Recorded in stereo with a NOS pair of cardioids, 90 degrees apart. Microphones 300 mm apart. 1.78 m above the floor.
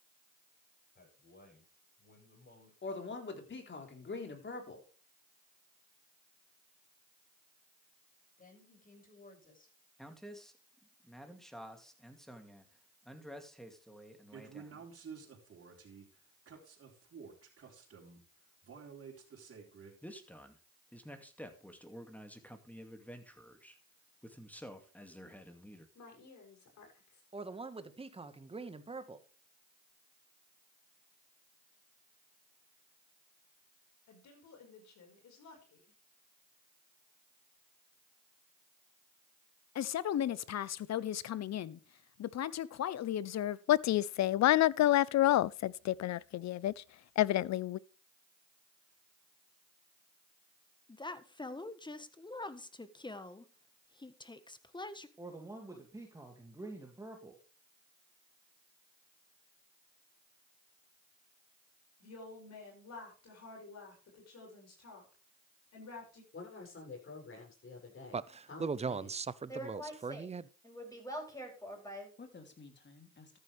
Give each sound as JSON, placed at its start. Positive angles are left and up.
{"t": 0.9, "sound": "a man speaking", "azimuth_deg": 35, "distance_m": 8.5}
{"t": 2.8, "sound": "a man speaking", "azimuth_deg": 40, "distance_m": 4.0}
{"t": 8.4, "sound": "a woman speaking", "azimuth_deg": 25, "distance_m": 7.5}
{"t": 10.0, "sound": "a man speaking", "azimuth_deg": 0, "distance_m": 3.0}
{"t": 14.3, "sound": "a man speaking", "azimuth_deg": -45, "distance_m": 4.0}
{"t": 20.0, "sound": "a man speaking", "azimuth_deg": 5, "distance_m": 2.5}
{"t": 25.9, "sound": "a woman speaking", "azimuth_deg": 65, "distance_m": 7.5}
{"t": 27.3, "sound": "a man speaking", "azimuth_deg": -20, "distance_m": 1.7}
{"t": 34.1, "sound": "a woman speaking", "azimuth_deg": 65, "distance_m": 5.5}
{"t": 39.8, "sound": "a woman speaking", "azimuth_deg": 60, "distance_m": 0.9}
{"t": 43.7, "sound": "a woman speaking", "azimuth_deg": 65, "distance_m": 0.5}
{"t": 50.9, "sound": "a woman speaking", "azimuth_deg": 15, "distance_m": 1.4}
{"t": 55.2, "sound": "a man speaking", "azimuth_deg": -10, "distance_m": 2.5}
{"t": 62.0, "sound": "a woman speaking", "azimuth_deg": 60, "distance_m": 7.5}
{"t": 66.3, "sound": "a woman speaking", "azimuth_deg": 45, "distance_m": 7.5}
{"t": 68.1, "sound": "a man speaking", "azimuth_deg": -20, "distance_m": 0.7}
{"t": 69.5, "sound": "a woman speaking", "azimuth_deg": 10, "distance_m": 9.0}
{"t": 72.2, "sound": "a woman speaking", "azimuth_deg": 35, "distance_m": 3.5}